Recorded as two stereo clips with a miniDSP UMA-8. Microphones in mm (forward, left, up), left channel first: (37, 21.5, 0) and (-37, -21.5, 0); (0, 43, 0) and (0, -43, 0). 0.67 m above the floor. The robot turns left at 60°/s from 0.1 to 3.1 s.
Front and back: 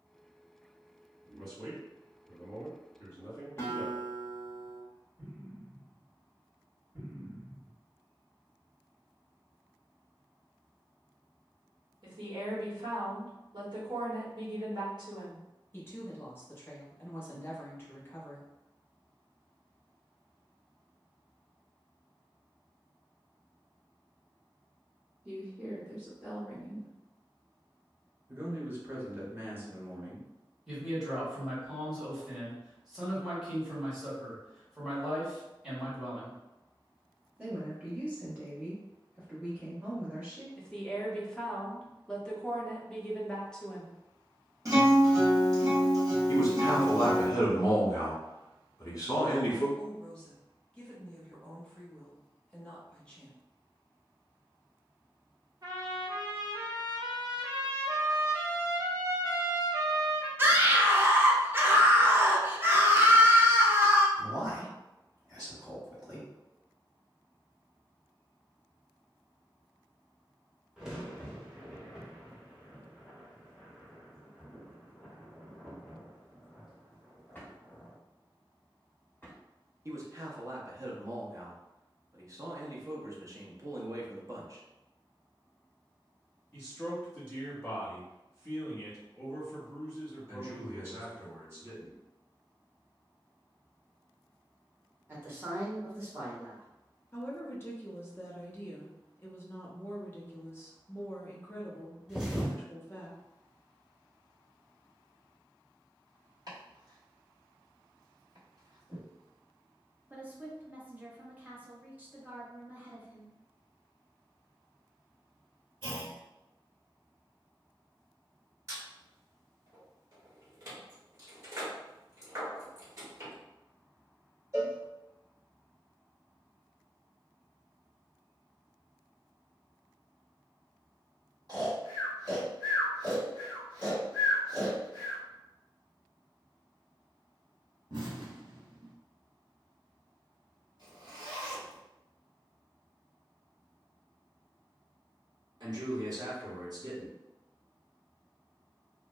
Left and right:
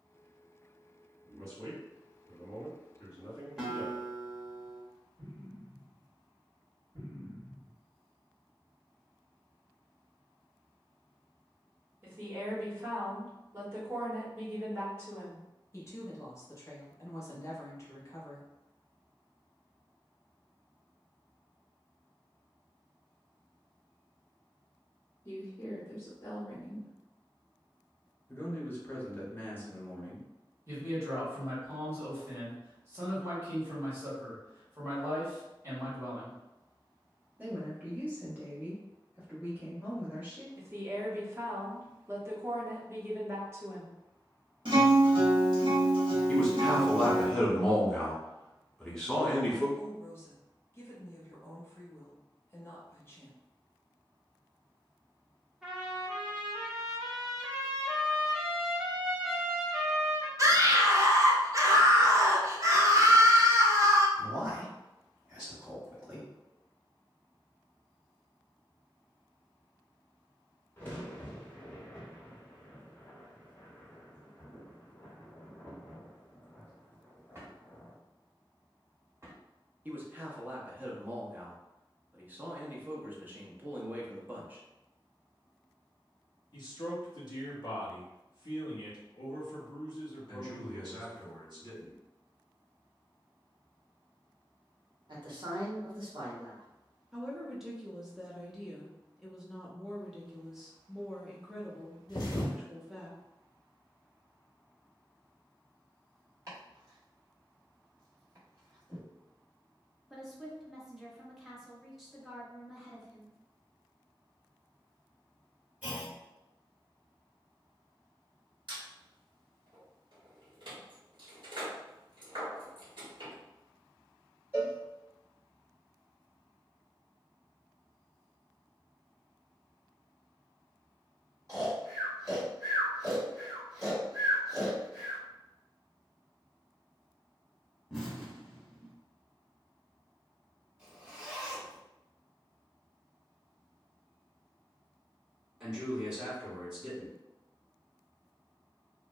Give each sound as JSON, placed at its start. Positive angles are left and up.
{"t": 1.2, "sound": "a man speaking", "azimuth_deg": -40, "distance_m": 1.8}
{"t": 3.6, "sound": "a guitar", "azimuth_deg": -10, "distance_m": 0.8}
{"t": 5.2, "sound": "an explosion", "azimuth_deg": -95, "distance_m": 1.5}
{"t": 12.0, "sound": "a woman speaking", "azimuth_deg": -150, "distance_m": 1.2}
{"t": 15.7, "sound": "a woman speaking", "azimuth_deg": 70, "distance_m": 0.6}
{"t": 25.2, "sound": "a woman speaking", "azimuth_deg": 140, "distance_m": 0.7}
{"t": 28.3, "sound": "a man speaking", "azimuth_deg": 150, "distance_m": 0.8}
{"t": 30.7, "sound": "a man speaking", "azimuth_deg": -65, "distance_m": 1.3}
{"t": 37.4, "sound": "a woman speaking", "azimuth_deg": -105, "distance_m": 1.0}
{"t": 40.6, "sound": "a woman speaking", "azimuth_deg": -45, "distance_m": 0.6}
{"t": 44.6, "sound": "a guitar", "azimuth_deg": -100, "distance_m": 1.0}
{"t": 46.3, "sound": "a man speaking", "azimuth_deg": 10, "distance_m": 0.9}
{"t": 49.8, "sound": "a woman speaking", "azimuth_deg": 95, "distance_m": 0.8}
{"t": 55.6, "sound": "a trumpet", "azimuth_deg": -175, "distance_m": 0.8}
{"t": 60.4, "sound": "a scream", "azimuth_deg": -100, "distance_m": 0.6}
{"t": 64.2, "sound": "a man speaking", "azimuth_deg": -160, "distance_m": 1.7}
{"t": 70.8, "sound": "a crack", "azimuth_deg": 135, "distance_m": 0.8}
{"t": 77.3, "sound": "a drawer", "azimuth_deg": -35, "distance_m": 0.7}
{"t": 79.8, "sound": "a man speaking", "azimuth_deg": -140, "distance_m": 0.6}
{"t": 86.5, "sound": "a man speaking", "azimuth_deg": 100, "distance_m": 0.7}
{"t": 90.3, "sound": "a man speaking", "azimuth_deg": -95, "distance_m": 1.7}
{"t": 95.1, "sound": "a man speaking", "azimuth_deg": -85, "distance_m": 1.0}
{"t": 97.1, "sound": "a woman speaking", "azimuth_deg": -10, "distance_m": 0.6}
{"t": 102.1, "sound": "a thud", "azimuth_deg": 125, "distance_m": 0.8}
{"t": 106.5, "sound": "chopping", "azimuth_deg": -125, "distance_m": 1.5}
{"t": 110.1, "sound": "a woman speaking", "azimuth_deg": -170, "distance_m": 0.5}
{"t": 115.8, "sound": "a clunk", "azimuth_deg": -160, "distance_m": 1.1}
{"t": 118.7, "sound": "a squeak", "azimuth_deg": -100, "distance_m": 1.2}
{"t": 124.5, "sound": "a cowbell", "azimuth_deg": -140, "distance_m": 1.2}
{"t": 131.5, "sound": "snoring", "azimuth_deg": -130, "distance_m": 1.6}
{"t": 137.9, "sound": "an explosion", "azimuth_deg": -175, "distance_m": 1.1}
{"t": 140.8, "sound": "a zipper", "azimuth_deg": -165, "distance_m": 1.5}
{"t": 145.6, "sound": "a man speaking", "azimuth_deg": -165, "distance_m": 1.5}